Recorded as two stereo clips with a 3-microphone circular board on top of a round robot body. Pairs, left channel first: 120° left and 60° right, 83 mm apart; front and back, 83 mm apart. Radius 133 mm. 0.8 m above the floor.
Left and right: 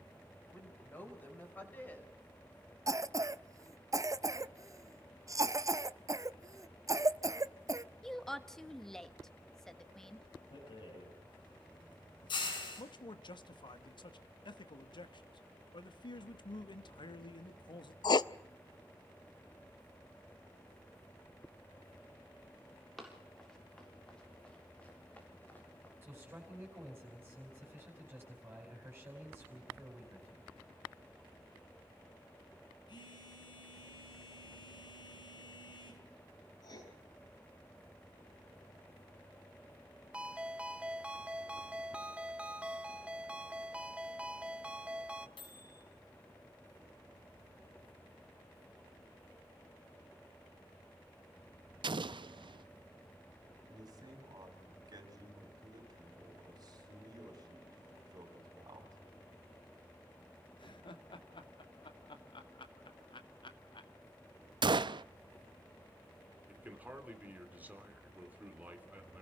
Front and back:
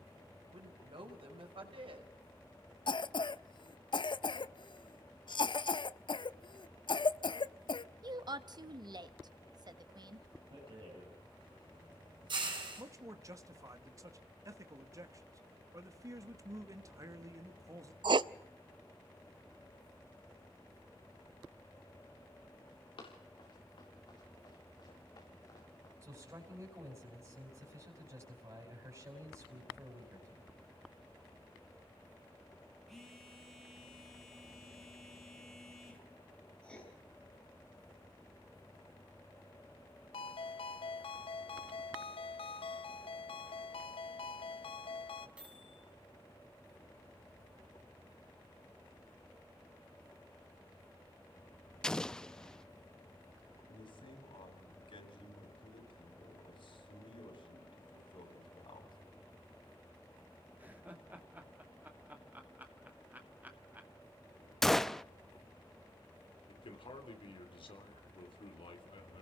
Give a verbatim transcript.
Wouldn't know them if I did. You are too late, said the Queen. Much more justified than such ethical objections are the fears which move entirely in the causes. So striking a coincidence seemed sufficient to justify a Herschelian sweep for a week or two. It can hardly be your desire to go through life that way.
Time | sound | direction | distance
0.5 | a woman speaking | 170° right | 4.5 m
2.9 | a cough | 15° right | 0.6 m
8.0 | a woman speaking | 155° right | 1.4 m
10.5 | a rattle | 150° left | 6.5 m
12.8 | a man speaking | 135° left | 1.4 m
18.0 | writing | 155° left | 0.5 m
23.0 | running footsteps | 30° left | 5.5 m
26.0 | a man speaking | 125° right | 5 m
32.9 | a phone buzzing | 90° left | 5.5 m
36.6 | writing | 80° left | 5.5 m
40.1 | a ringtone | 15° left | 0.8 m
45.4 | a microwave | 100° left | 6.5 m
51.8 | an explosion | 80° right | 0.7 m
53.7 | a man speaking | 15° right | 7 m
60.6 | laughter | 110° left | 2.5 m
64.6 | a gunshot | 85° right | 0.7 m
66.5 | a man speaking | 10° left | 3 m